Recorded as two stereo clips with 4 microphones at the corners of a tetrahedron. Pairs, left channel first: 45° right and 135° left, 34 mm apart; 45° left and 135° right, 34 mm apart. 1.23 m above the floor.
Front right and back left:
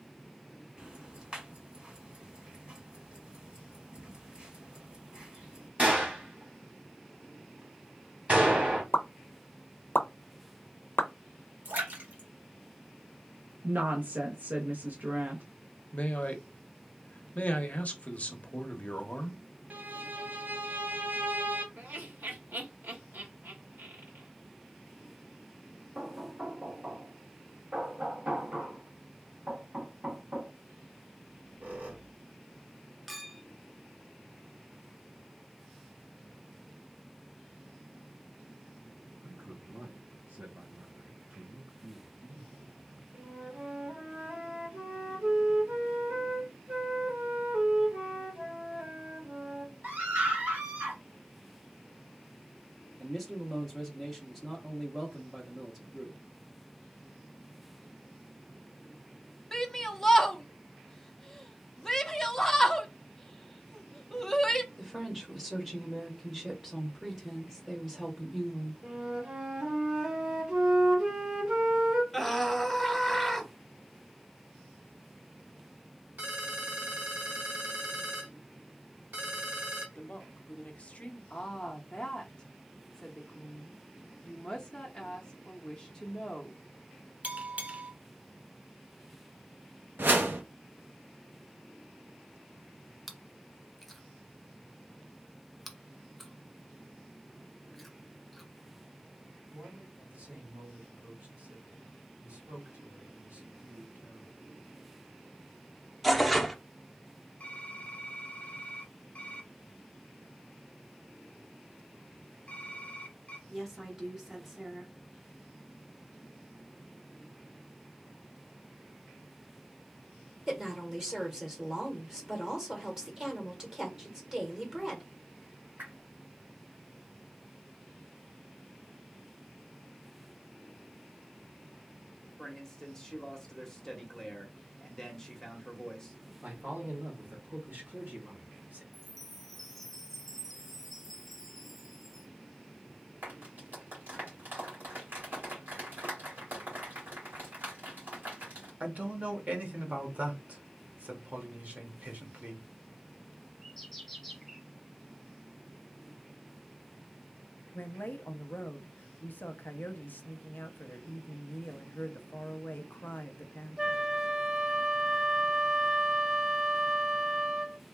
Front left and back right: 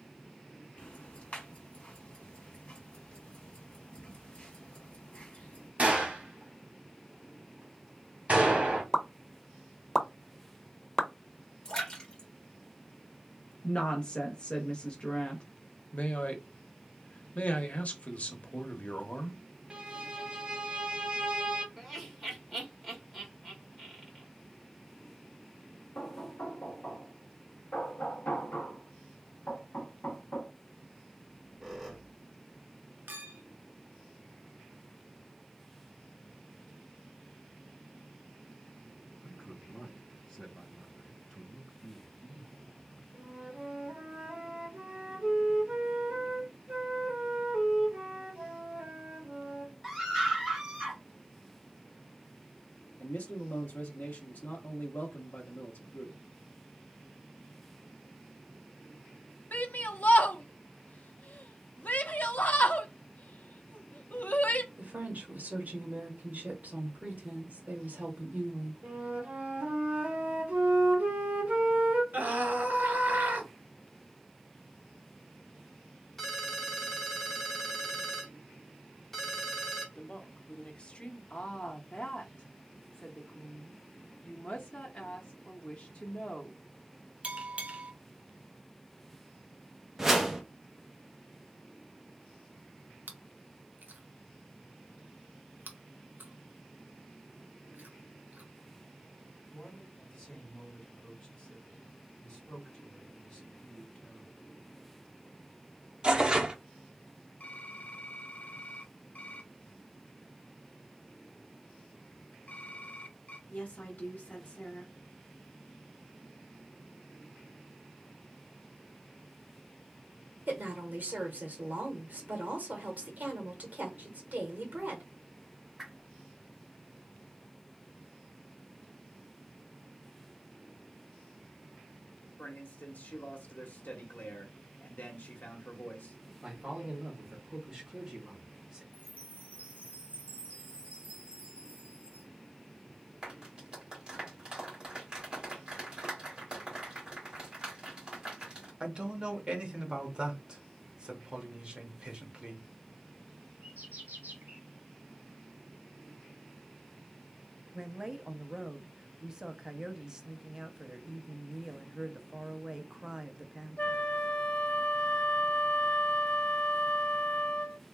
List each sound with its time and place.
0.8 s ticking: 85° left, 1.7 m
5.8 s a gunshot: 175° right, 2 m
8.9 s a pop: 25° right, 0.5 m
11.7 s a splash: 110° left, 1.9 m
13.6 s a woman speaking: 105° left, 0.8 m
15.9 s a man speaking: 5° left, 0.8 m
19.7 s a violin: 165° left, 0.5 m
21.8 s laughter: 135° left, 2.5 m
25.9 s knocking: 80° left, 0.9 m
31.2 s a squeak: 140° left, 1.4 m
33.1 s a clink: 135° right, 0.6 m
39.2 s a man speaking: 135° left, 1.8 m
43.1 s a flute: 175° left, 1.6 m
49.8 s a scream: 145° left, 3 m
53.0 s a man speaking: 55° left, 0.8 m
59.5 s a shout: 35° left, 0.7 m
64.8 s a woman speaking: 150° right, 1.5 m
68.8 s a flute: 165° right, 1.5 m
72.1 s a scream: 135° right, 1.9 m
76.2 s a ringtone: 125° left, 1.6 m
80.0 s a woman speaking: straight ahead, 0.9 m
81.3 s a woman speaking: 20° left, 0.7 m
87.2 s a bell: straight behind, 0.6 m
90.0 s a whoosh: 145° left, 0.8 m
93.1 s chewing: 135° right, 0.9 m
99.5 s a man speaking: 115° left, 2.5 m
106.0 s tearing paper: 135° right, 0.6 m
107.4 s typing on a keyboard: 5° left, 0.6 m
113.5 s a woman speaking: 75° left, 1.1 m
120.5 s a woman speaking: 150° right, 1.3 m
125.8 s a whoosh: 140° left, 1.4 m
132.4 s a man speaking: 30° left, 1.0 m
136.4 s a man speaking: 155° left, 2 m
138.9 s a chime: 135° right, 1.1 m
143.2 s a clap: 165° left, 2.5 m
148.8 s a man speaking: 170° left, 1.1 m
153.6 s a bird: 135° right, 1.5 m
157.7 s a woman speaking: 65° right, 0.6 m
163.8 s a flute: 65° left, 0.7 m